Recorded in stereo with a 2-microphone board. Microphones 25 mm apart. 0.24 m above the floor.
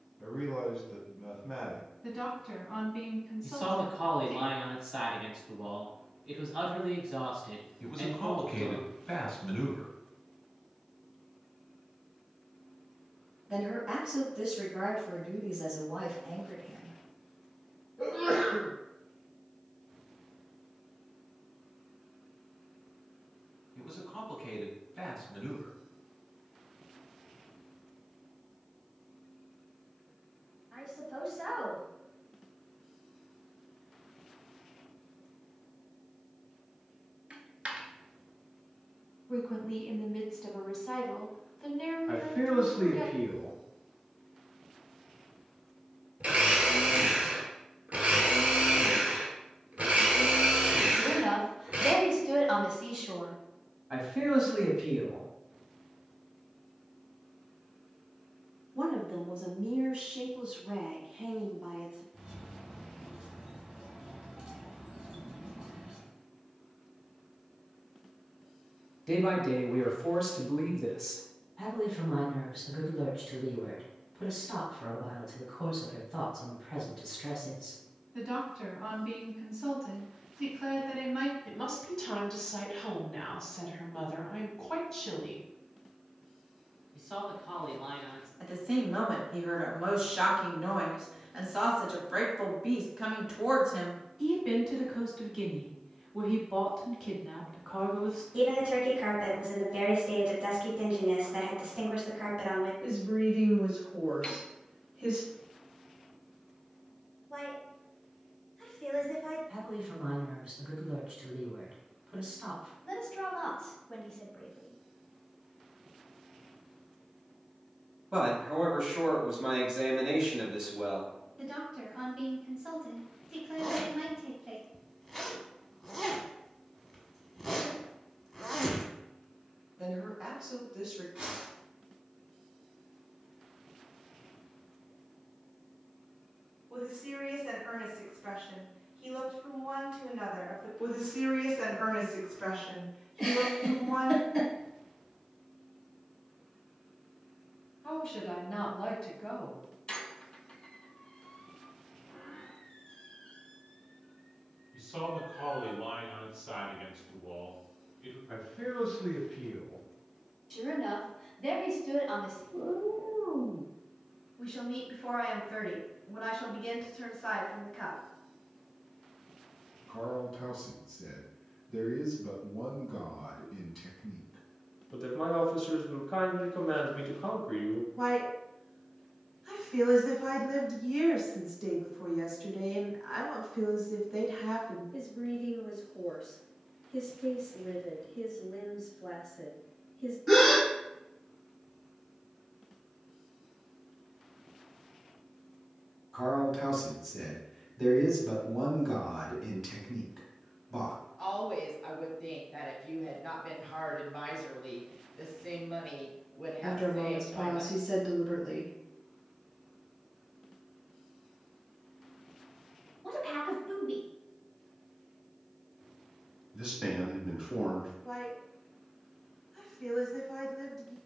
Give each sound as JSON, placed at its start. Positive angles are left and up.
{"t": 0.2, "sound": "a man speaking", "side_deg": 15, "distance_m": 1.8}
{"t": 2.0, "sound": "a woman speaking", "side_deg": 0, "distance_m": 1.9}
{"t": 3.4, "sound": "a man speaking", "side_deg": -30, "distance_m": 1.4}
{"t": 7.8, "sound": "a man speaking", "side_deg": 25, "distance_m": 1.0}
{"t": 13.5, "sound": "a woman speaking", "side_deg": -30, "distance_m": 1.1}
{"t": 18.0, "sound": "a sneeze", "side_deg": 0, "distance_m": 1.2}
{"t": 23.8, "sound": "a man speaking", "side_deg": 10, "distance_m": 1.8}
{"t": 30.7, "sound": "a woman speaking", "side_deg": -15, "distance_m": 1.6}
{"t": 37.3, "sound": "a dropped coin", "side_deg": -50, "distance_m": 0.6}
{"t": 39.3, "sound": "a woman speaking", "side_deg": 10, "distance_m": 1.1}
{"t": 42.1, "sound": "a man speaking", "side_deg": -35, "distance_m": 1.3}
{"t": 46.2, "sound": "a blender", "side_deg": -65, "distance_m": 1.0}
{"t": 50.9, "sound": "a woman speaking", "side_deg": -20, "distance_m": 1.0}
{"t": 53.9, "sound": "a man speaking", "side_deg": -20, "distance_m": 1.2}
{"t": 58.8, "sound": "a woman speaking", "side_deg": -40, "distance_m": 1.3}
{"t": 62.1, "sound": "keys jangling", "side_deg": -35, "distance_m": 1.2}
{"t": 69.1, "sound": "a man speaking", "side_deg": 5, "distance_m": 1.1}
{"t": 71.6, "sound": "a woman speaking", "side_deg": 0, "distance_m": 1.6}
{"t": 78.1, "sound": "a woman speaking", "side_deg": -20, "distance_m": 1.8}
{"t": 81.5, "sound": "a woman speaking", "side_deg": 15, "distance_m": 1.2}
{"t": 86.9, "sound": "a man speaking", "side_deg": -15, "distance_m": 1.3}
{"t": 88.4, "sound": "a woman speaking", "side_deg": -25, "distance_m": 1.1}
{"t": 94.2, "sound": "a woman speaking", "side_deg": -10, "distance_m": 1.1}
{"t": 98.3, "sound": "a woman speaking", "side_deg": -45, "distance_m": 1.6}
{"t": 102.8, "sound": "a woman speaking", "side_deg": -35, "distance_m": 1.8}
{"t": 104.2, "sound": "a piano", "side_deg": 30, "distance_m": 0.8}
{"t": 107.3, "sound": "a woman speaking", "side_deg": 20, "distance_m": 1.1}
{"t": 109.5, "sound": "a woman speaking", "side_deg": -40, "distance_m": 1.8}
{"t": 112.8, "sound": "a woman speaking", "side_deg": 15, "distance_m": 1.1}
{"t": 118.1, "sound": "a man speaking", "side_deg": -25, "distance_m": 1.0}
{"t": 121.4, "sound": "a woman speaking", "side_deg": -25, "distance_m": 1.0}
{"t": 123.6, "sound": "a zipper", "side_deg": 0, "distance_m": 0.7}
{"t": 129.8, "sound": "a woman speaking", "side_deg": -20, "distance_m": 0.9}
{"t": 131.2, "sound": "a whoosh", "side_deg": -45, "distance_m": 1.3}
{"t": 136.7, "sound": "a woman speaking", "side_deg": -50, "distance_m": 1.3}
{"t": 140.8, "sound": "a woman speaking", "side_deg": -20, "distance_m": 2.0}
{"t": 143.2, "sound": "a giggle", "side_deg": 5, "distance_m": 1.7}
{"t": 147.8, "sound": "a woman speaking", "side_deg": 15, "distance_m": 1.1}
{"t": 149.9, "sound": "a squeak", "side_deg": 40, "distance_m": 0.7}
{"t": 154.7, "sound": "a man speaking", "side_deg": -25, "distance_m": 1.9}
{"t": 158.3, "sound": "a man speaking", "side_deg": 15, "distance_m": 1.5}
{"t": 160.5, "sound": "a woman speaking", "side_deg": -5, "distance_m": 1.7}
{"t": 162.5, "sound": "a cat meowing", "side_deg": -40, "distance_m": 1.2}
{"t": 164.4, "sound": "a woman speaking", "side_deg": 25, "distance_m": 1.1}
{"t": 169.9, "sound": "a man speaking", "side_deg": 5, "distance_m": 1.8}
{"t": 174.9, "sound": "a man speaking", "side_deg": 15, "distance_m": 1.0}
{"t": 178.0, "sound": "a woman speaking", "side_deg": -10, "distance_m": 1.2}
{"t": 184.9, "sound": "a woman speaking", "side_deg": 10, "distance_m": 1.6}
{"t": 190.3, "sound": "a gasp", "side_deg": -5, "distance_m": 0.7}
{"t": 196.1, "sound": "a man speaking", "side_deg": -5, "distance_m": 1.1}
{"t": 201.2, "sound": "a woman speaking", "side_deg": 0, "distance_m": 1.2}
{"t": 206.6, "sound": "a woman speaking", "side_deg": -5, "distance_m": 1.9}
{"t": 213.0, "sound": "a woman speaking", "side_deg": 5, "distance_m": 1.8}
{"t": 216.5, "sound": "a man speaking", "side_deg": -30, "distance_m": 1.2}
{"t": 218.0, "sound": "a woman speaking", "side_deg": 5, "distance_m": 1.2}